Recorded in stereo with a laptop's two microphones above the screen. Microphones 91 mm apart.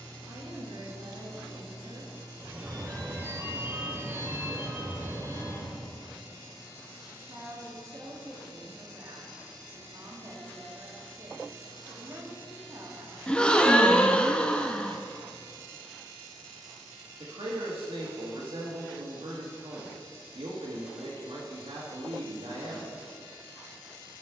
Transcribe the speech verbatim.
I am very well, thank you. How totally dramatic. Mom has never had kids, so no surprise. The crater of Snakeville resembles an inverted cone. The opening in it might be half a league in diameter.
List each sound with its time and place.
0.3 s a woman speaking: 60° right (ahead or behind), 1.4 m
2.4 s a phone ringing: 25° right (ahead or behind), 1.8 m
7.1 s a woman speaking: 30° right (ahead or behind), 1.9 m
13.3 s a gasp: 10° left (ahead or behind), 0.6 m
17.2 s a man speaking: 70° right (ahead or behind), 1.4 m